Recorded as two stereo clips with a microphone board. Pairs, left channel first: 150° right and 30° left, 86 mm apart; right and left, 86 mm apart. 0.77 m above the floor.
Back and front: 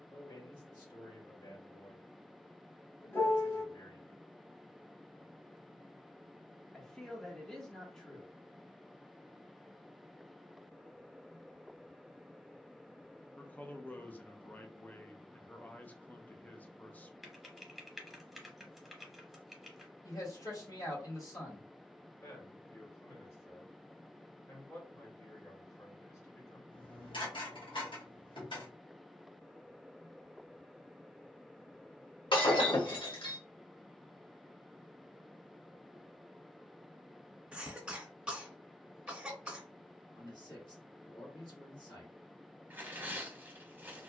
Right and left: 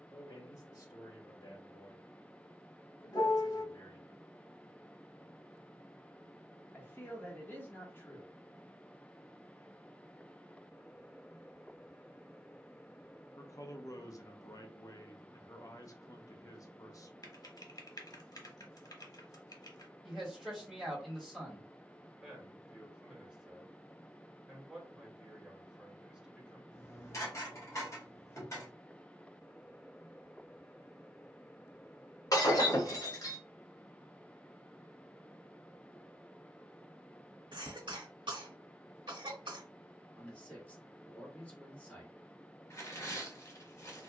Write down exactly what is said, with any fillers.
Oh, it is the story of a bad boy. That seems very deep. I feel that it is not true. Her color rose in a bright wave, and her eyes clung to his for a sweet. He has stretched me out in the sun. Then Theoclymenus said, "And what, my dear young friend, is to become of you?" On the sixth, the orphans were in sight.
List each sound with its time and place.
0.1 s a man speaking: 130° right, 2.5 m
3.1 s a piano: 95° right, 0.8 m
6.7 s a man speaking: 75° right, 1.0 m
13.4 s a man speaking: 90° right, 0.6 m
17.2 s typing on a keyboard: 60° right, 0.9 m
20.0 s a man speaking: 175° right, 1.9 m
22.2 s a man speaking: 170° left, 1.6 m
26.7 s dishes clattering: 140° right, 1.2 m
32.3 s breaking glass: 135° right, 1.2 m
37.5 s a cough: 110° left, 1.6 m
40.1 s a man speaking: 160° right, 1.8 m
42.7 s tearing paper: 35° right, 0.9 m